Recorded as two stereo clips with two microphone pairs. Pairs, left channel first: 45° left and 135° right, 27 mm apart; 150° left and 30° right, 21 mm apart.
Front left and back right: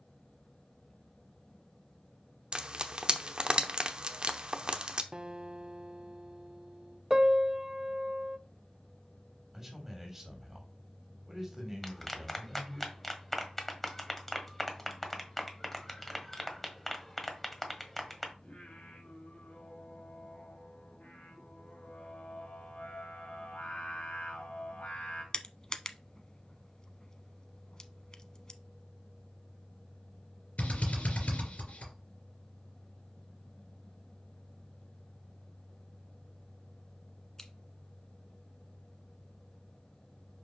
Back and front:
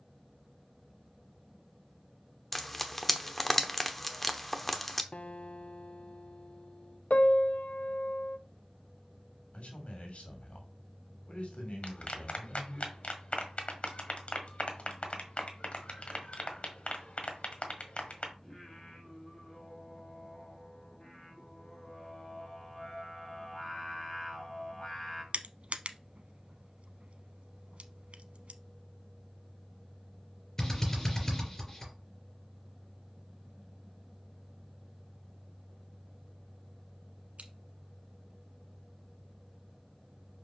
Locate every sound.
2.5 s frying: 135° right, 1.0 m
5.1 s a guitar: 170° left, 0.6 m
7.1 s a piano: 155° left, 0.5 m
9.5 s a man speaking: 150° left, 2.5 m
11.8 s a clap: 125° left, 1.6 m
18.4 s singing: 80° left, 3 m
25.3 s crushing: 15° right, 0.7 m
30.6 s a drill: 75° left, 3 m
37.4 s scissors: 20° right, 1.5 m